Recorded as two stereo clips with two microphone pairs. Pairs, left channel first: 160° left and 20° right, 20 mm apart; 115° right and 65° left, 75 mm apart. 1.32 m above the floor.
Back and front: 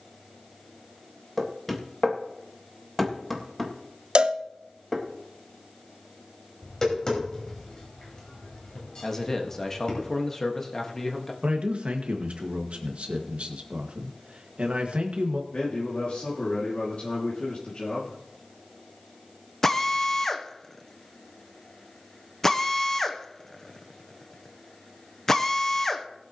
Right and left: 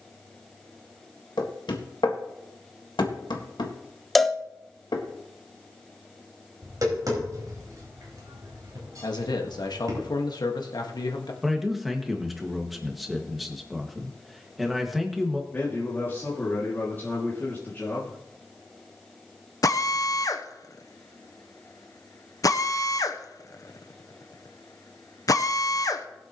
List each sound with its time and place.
1.4 s knocking: 125° right, 1.6 m
4.2 s a cowbell: 25° right, 0.6 m
6.6 s tapping: 105° left, 5 m
9.0 s a man speaking: 135° right, 1.6 m
11.4 s a man speaking: 20° right, 1.9 m
15.5 s a man speaking: 175° right, 2.5 m
19.6 s a drill: 135° right, 0.8 m